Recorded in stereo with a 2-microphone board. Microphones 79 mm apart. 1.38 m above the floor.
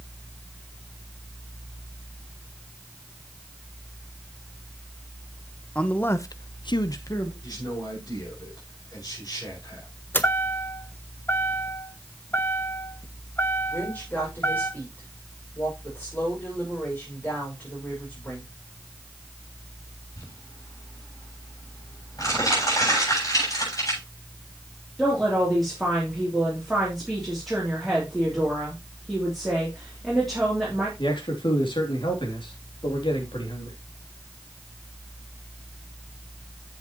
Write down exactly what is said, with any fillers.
On the left, huge pyramid. He's no idea of it, and she shan't have. Wrench got to his feet, walked with slow deliberation down to the river's brink. Don't let all these fine people and fine speeches turn your head, Theodora, he would say, in a tone that might... The extra food is certainly helping us, but we're getting pretty hungry.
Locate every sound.
5.8 s a man speaking: 10° left (ahead or behind), 1.1 m; by 7.3 s 35° left (ahead or behind), 1.3 m
7.4 s a man speaking: 50° left (ahead or behind), 5.5 m
10.1 s a chime: 25° left (ahead or behind), 0.7 m
13.7 s a woman speaking: 25° left (ahead or behind), 5.5 m
20.2 s crumpling: 45° left (ahead or behind), 7 m
25.0 s a woman speaking: centre (ahead or behind), 3 m
31.0 s a man speaking: 85° left, 3 m